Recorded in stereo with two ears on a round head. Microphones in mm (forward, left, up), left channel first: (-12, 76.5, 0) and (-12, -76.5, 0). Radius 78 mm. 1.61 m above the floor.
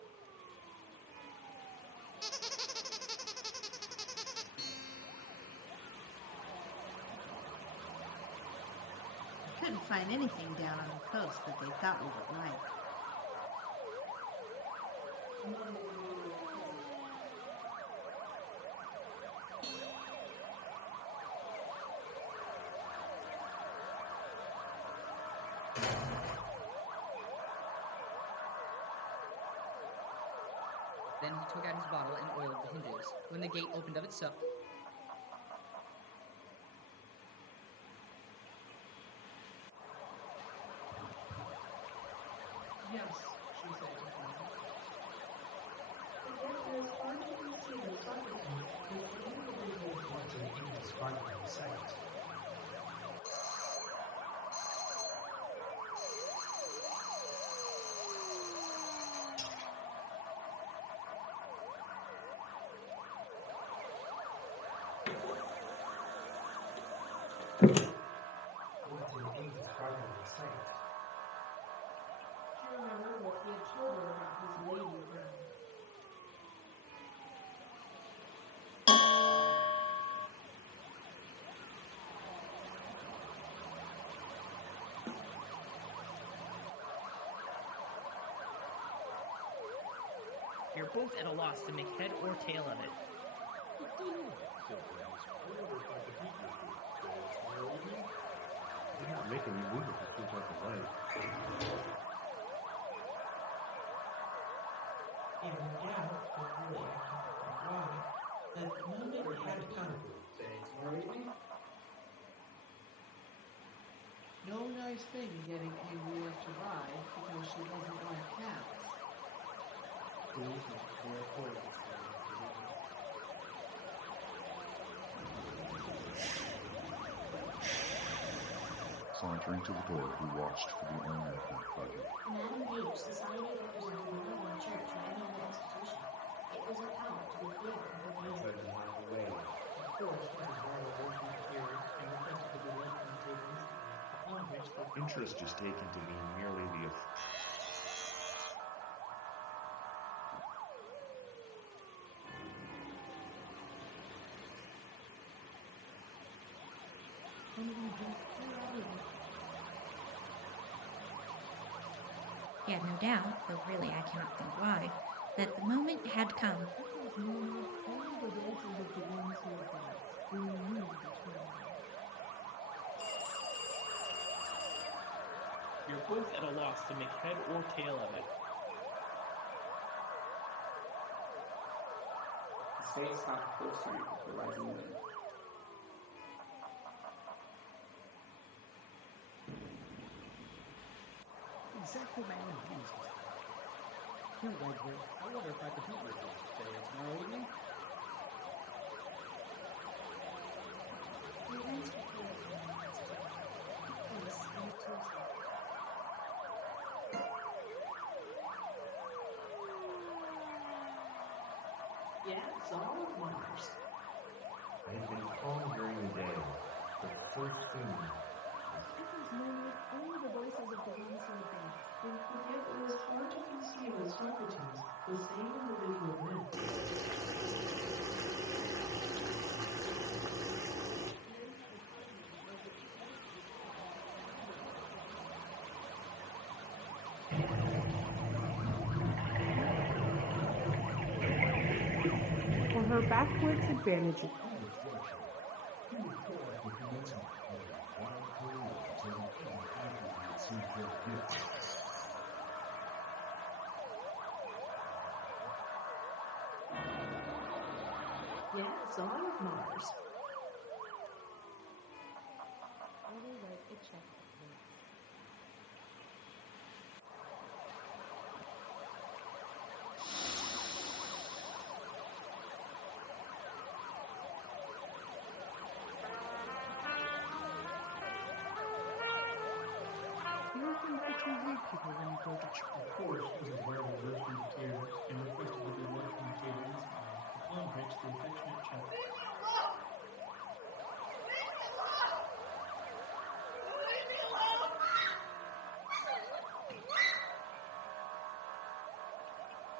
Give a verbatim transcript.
Couldn't find anything down on the coast that they thought we would like. Then he took out his bottle and oiled the hinges. When the gate opened of itself, yes, she said. The characters finally see the property with the individual wanting in the sparkling sight. Wanting in the sparkling sight. She remembered what he had told her about his lady friend. You're both at a loss to make head or tail of it. What do you said Grace. I wonder if I could meet with you. There's no evening? You're not making me move to switch off the light. In doubt, before acting wrong, that you never had a counter. There's no evening? No nice thing getting angry at your bride because she doesn't like cats. Believe me, they are horrible. Sauntering to the door, he watched for the owner of that cottage. Madam H, society represented more than a church or any other institution. It was a power to be feared and obeyed. Tried to hide away. Of course, Missus Barlow opened the hearing and requested to be left on the table instantly, upon which the interest is taken to mean merely the He had no doubt, though really I cannot think why, that the moment had come. You're both at a loss to make head or tail of it. The state stopped full strength with the rising wind. Exactly my own views this time. Here, Wedgwood, I wonder if I could meet with you, say, tomorrow evening? We went to the theater last year. Place on Tuesday. Yes, all of Mars. I had been calm during the day, but so soon. Only the voices of the ones who advance. And yet it is hard to conceive as Socrates, the same individual men. For her backwards advantage. Yes, all of Mars. I will write a check at once. You often like to read people when you go to church. Of course, Missus Barlow burst into tears and requested to be left from the table instantly. Upon which the affectionate child, leave me alone! Leave me alone! Leave me alone!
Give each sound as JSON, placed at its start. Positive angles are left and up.
{"t": 2.2, "sound": "a squeak", "side_deg": 0, "distance_m": 0.6}
{"t": 4.6, "sound": "a guitar", "side_deg": 55, "distance_m": 4.0}
{"t": 9.5, "sound": "a woman speaking", "side_deg": 85, "distance_m": 0.8}
{"t": 15.4, "sound": "a woman speaking", "side_deg": -80, "distance_m": 6.5}
{"t": 19.6, "sound": "a guitar", "side_deg": -35, "distance_m": 2.0}
{"t": 25.8, "sound": "an explosion", "side_deg": 55, "distance_m": 4.5}
{"t": 31.2, "sound": "a man speaking", "side_deg": -65, "distance_m": 0.9}
{"t": 34.4, "sound": "a cowbell", "side_deg": 75, "distance_m": 4.5}
{"t": 40.9, "sound": "writing", "side_deg": 80, "distance_m": 5.0}
{"t": 42.8, "sound": "a woman speaking", "side_deg": 70, "distance_m": 3.0}
{"t": 46.2, "sound": "a woman speaking", "side_deg": 10, "distance_m": 6.5}
{"t": 50.1, "sound": "a man speaking", "side_deg": 25, "distance_m": 6.0}
{"t": 53.2, "sound": "a doorbell", "side_deg": 45, "distance_m": 1.6}
{"t": 59.4, "sound": "a splash", "side_deg": 50, "distance_m": 5.0}
{"t": 65.1, "sound": "a door slam", "side_deg": 35, "distance_m": 0.9}
{"t": 68.8, "sound": "a man speaking", "side_deg": -20, "distance_m": 6.0}
{"t": 72.6, "sound": "a woman speaking", "side_deg": -85, "distance_m": 5.0}
{"t": 78.9, "sound": "a bell", "side_deg": 30, "distance_m": 0.6}
{"t": 85.1, "sound": "a snare drum", "side_deg": -15, "distance_m": 0.9}
{"t": 90.8, "sound": "a woman speaking", "side_deg": 55, "distance_m": 0.6}
{"t": 93.8, "sound": "a man speaking", "side_deg": -30, "distance_m": 0.7}
{"t": 95.4, "sound": "a man speaking", "side_deg": -85, "distance_m": 2.0}
{"t": 98.9, "sound": "a man speaking", "side_deg": -10, "distance_m": 0.9}
{"t": 101.1, "sound": "a drawer", "side_deg": 35, "distance_m": 2.5}
{"t": 105.4, "sound": "a woman speaking", "side_deg": -35, "distance_m": 4.0}
{"t": 109.0, "sound": "a man speaking", "side_deg": -65, "distance_m": 4.0}
{"t": 114.4, "sound": "a woman speaking", "side_deg": -5, "distance_m": 1.8}
{"t": 120.3, "sound": "a man speaking", "side_deg": 15, "distance_m": 4.0}
{"t": 125.2, "sound": "breathing", "side_deg": -45, "distance_m": 0.9}
{"t": 129.1, "sound": "a man speaking", "side_deg": -5, "distance_m": 0.9}
{"t": 132.2, "sound": "a woman speaking", "side_deg": -40, "distance_m": 5.5}
{"t": 138.2, "sound": "a man speaking", "side_deg": 80, "distance_m": 4.5}
{"t": 139.8, "sound": "a man speaking", "side_deg": 70, "distance_m": 2.5}
{"t": 144.9, "sound": "a man speaking", "side_deg": 50, "distance_m": 1.2}
{"t": 147.2, "sound": "a buzzer", "side_deg": -65, "distance_m": 6.0}
{"t": 152.2, "sound": "a chime", "side_deg": -5, "distance_m": 4.0}
{"t": 157.6, "sound": "a man speaking", "side_deg": -50, "distance_m": 1.3}
{"t": 162.7, "sound": "a woman speaking", "side_deg": -55, "distance_m": 0.6}
{"t": 166.8, "sound": "a woman speaking", "side_deg": 55, "distance_m": 1.4}
{"t": 173.0, "sound": "a phone ringing", "side_deg": 50, "distance_m": 2.0}
{"t": 175.9, "sound": "a woman speaking", "side_deg": 40, "distance_m": 0.9}
{"t": 182.8, "sound": "a man speaking", "side_deg": -35, "distance_m": 1.9}
{"t": 189.5, "sound": "an explosion", "side_deg": -40, "distance_m": 0.8}
{"t": 191.7, "sound": "a man speaking", "side_deg": 70, "distance_m": 0.6}
{"t": 195.2, "sound": "a man speaking", "side_deg": 0, "distance_m": 1.0}
{"t": 201.5, "sound": "a woman speaking", "side_deg": 60, "distance_m": 2.0}
{"t": 207.1, "sound": "a guitar", "side_deg": -65, "distance_m": 5.5}
{"t": 212.2, "sound": "a woman speaking", "side_deg": 25, "distance_m": 6.0}
{"t": 214.8, "sound": "a man speaking", "side_deg": 10, "distance_m": 2.5}
{"t": 219.0, "sound": "a woman speaking", "side_deg": 80, "distance_m": 1.1}
{"t": 222.3, "sound": "a woman speaking", "side_deg": -70, "distance_m": 4.5}
{"t": 226.5, "sound": "boiling", "side_deg": -20, "distance_m": 1.7}
{"t": 231.2, "sound": "a woman speaking", "side_deg": 55, "distance_m": 2.0}
{"t": 237.3, "sound": "breathing", "side_deg": -45, "distance_m": 1.2}
{"t": 242.7, "sound": "a woman speaking", "side_deg": -15, "distance_m": 0.6}
{"t": 244.4, "sound": "a man speaking", "side_deg": -55, "distance_m": 3.0}
{"t": 251.3, "sound": "cutlery clinking", "side_deg": -20, "distance_m": 7.0}
{"t": 256.7, "sound": "a chime", "side_deg": -10, "distance_m": 1.3}
{"t": 258.5, "sound": "a woman speaking", "side_deg": 20, "distance_m": 2.0}
{"t": 263.1, "sound": "a woman speaking", "side_deg": -25, "distance_m": 0.7}
{"t": 270.0, "sound": "frying", "side_deg": 25, "distance_m": 3.0}
{"t": 276.0, "sound": "a trumpet", "side_deg": 10, "distance_m": 2.0}
{"t": 280.5, "sound": "a woman speaking", "side_deg": 55, "distance_m": 0.5}
{"t": 282.7, "sound": "a man speaking", "side_deg": 80, "distance_m": 2.5}
{"t": 288.9, "sound": "a shout", "side_deg": -20, "distance_m": 2.5}
{"t": 294.8, "sound": "a scream", "side_deg": -65, "distance_m": 3.5}